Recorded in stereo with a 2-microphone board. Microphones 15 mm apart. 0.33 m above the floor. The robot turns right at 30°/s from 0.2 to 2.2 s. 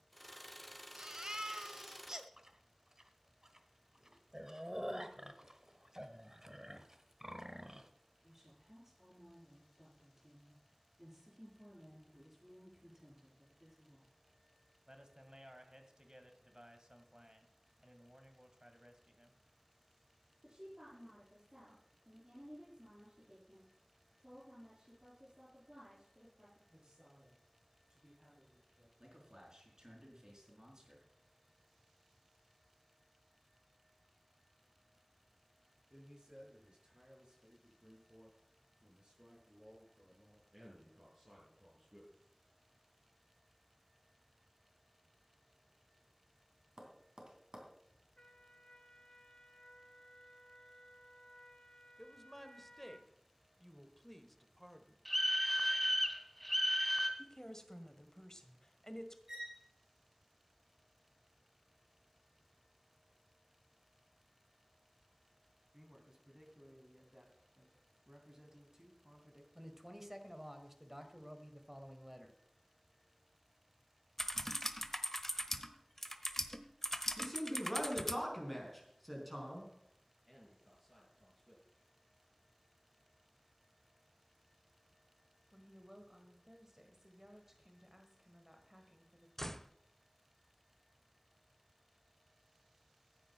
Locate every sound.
0.9 s a baby crying: 85° right, 1.2 m; by 2.3 s 45° right, 1.2 m
2.4 s chewing: 30° right (ahead or behind), 1.0 m
8.2 s a woman speaking: 20° right (ahead or behind), 6 m
14.9 s a man speaking: 50° right (ahead or behind), 1.9 m
20.4 s a woman speaking: 55° right (ahead or behind), 7 m
26.7 s a woman speaking: 75° right (ahead or behind), 7 m
29.0 s a man speaking: 50° right (ahead or behind), 5 m
35.9 s a man speaking: 60° right (ahead or behind), 6.5 m
40.5 s a man speaking: 35° right (ahead or behind), 5 m
46.8 s tapping: 60° right (ahead or behind), 3 m
48.2 s a trumpet: 75° left (ahead or behind), 1.7 m
52.0 s a woman speaking: 10° left (ahead or behind), 1.2 m
55.0 s a scream: 5° left (ahead or behind), 2.5 m
57.2 s a woman speaking: 40° left (ahead or behind), 1.6 m
59.3 s a violin: 35° right (ahead or behind), 3.5 m
65.7 s a man speaking: 25° right (ahead or behind), 3 m
69.5 s a man speaking: 15° right (ahead or behind), 1.7 m
74.2 s typing on a keyboard: 25° left (ahead or behind), 1.0 m
77.2 s a man speaking: 5° left (ahead or behind), 4.5 m
80.2 s a man speaking: 10° right (ahead or behind), 6 m
85.5 s a woman speaking: 20° right (ahead or behind), 1.4 m
89.4 s a door slam: 20° left (ahead or behind), 0.6 m